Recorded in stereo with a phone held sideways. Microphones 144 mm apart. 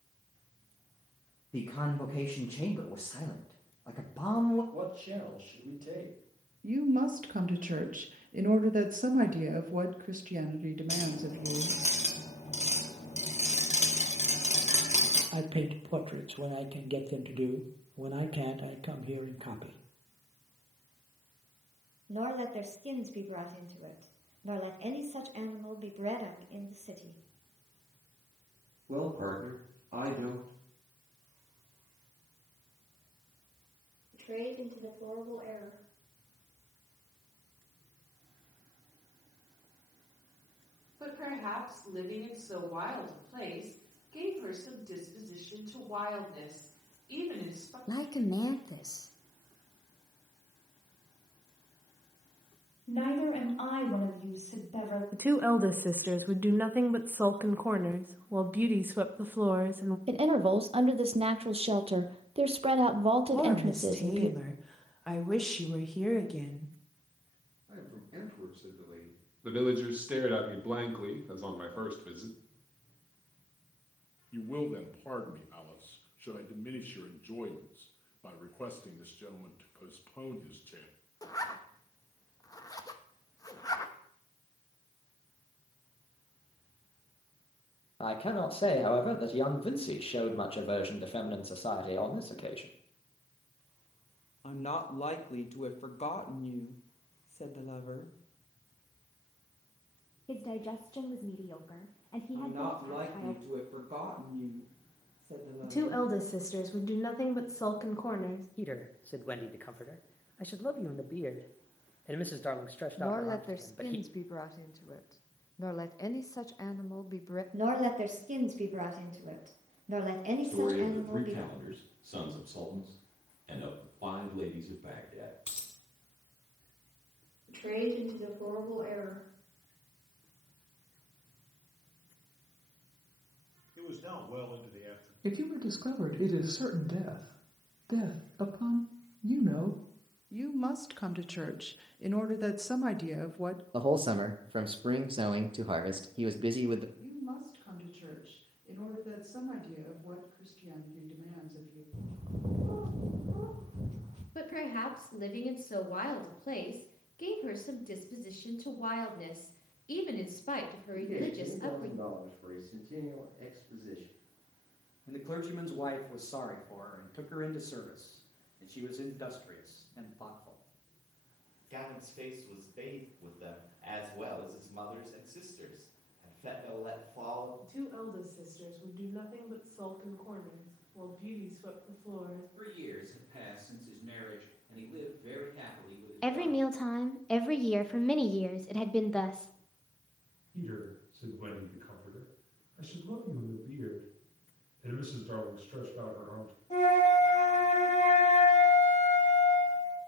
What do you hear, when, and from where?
1.5 s a man speaking: 20° left (ahead or behind), 0.9 m
4.7 s a man speaking: 60° right (ahead or behind), 2 m
6.6 s a woman speaking: 70° right (ahead or behind), 0.9 m
10.9 s a clink: 55° left (ahead or behind), 0.9 m
15.3 s a man speaking: 40° right (ahead or behind), 0.7 m
22.1 s a woman speaking: 50° right (ahead or behind), 1.1 m
28.9 s a woman speaking: 65° right (ahead or behind), 1.4 m
34.1 s a woman speaking: 85° right, 4 m
41.0 s a woman speaking: 30° right (ahead or behind), 3.5 m
47.9 s a woman speaking: 30° left (ahead or behind), 0.6 m
52.9 s a woman speaking: 50° left (ahead or behind), 1.6 m
55.1 s a woman speaking: 15° right (ahead or behind), 0.5 m
60.1 s a woman speaking: 45° right (ahead or behind), 0.6 m
63.3 s a woman speaking: 5° left (ahead or behind), 0.9 m
67.7 s a man speaking: 40° right (ahead or behind), 3 m
69.4 s a man speaking: 10° right (ahead or behind), 1.4 m
74.3 s a man speaking: 15° left (ahead or behind), 1.1 m
81.2 s a zipper: 25° left (ahead or behind), 0.6 m
88.0 s a man speaking: 40° left (ahead or behind), 1.0 m
94.4 s a woman speaking: 50° left (ahead or behind), 0.9 m
100.3 s a woman speaking: 25° left (ahead or behind), 0.6 m
102.3 s a woman speaking: 60° right (ahead or behind), 1.3 m
105.6 s a woman speaking: 25° left (ahead or behind), 0.8 m
108.6 s a man speaking: 10° left (ahead or behind), 0.6 m
113.0 s a woman speaking: 25° left (ahead or behind), 0.5 m
117.5 s a woman speaking: 60° right (ahead or behind), 1.2 m
120.4 s a man speaking: 80° right, 2.5 m
125.5 s a dropped coin: 55° left (ahead or behind), 1.3 m
127.5 s a woman speaking: 65° right (ahead or behind), 3 m
133.8 s a man speaking: 25° right (ahead or behind), 1.6 m
135.2 s a woman speaking: 30° right (ahead or behind), 1.0 m
140.3 s a woman speaking: centre (ahead or behind), 0.6 m
143.7 s a man speaking: 40° right (ahead or behind), 0.6 m
146.9 s a woman speaking: 45° right (ahead or behind), 3 m
151.9 s a bird: 55° right (ahead or behind), 1.0 m
154.3 s a woman speaking: 80° left, 1.2 m
160.9 s a man speaking: 70° right (ahead or behind), 1.6 m
165.1 s a man speaking: 25° left (ahead or behind), 1.3 m
171.7 s a man speaking: 65° right (ahead or behind), 3 m
177.6 s a woman speaking: 20° right (ahead or behind), 3 m
182.6 s a man speaking: 45° right (ahead or behind), 3 m
186.2 s a woman speaking: 5° left (ahead or behind), 0.7 m
190.5 s a man speaking: 65° right (ahead or behind), 3.5 m
196.7 s a flute: 50° left (ahead or behind), 1.7 m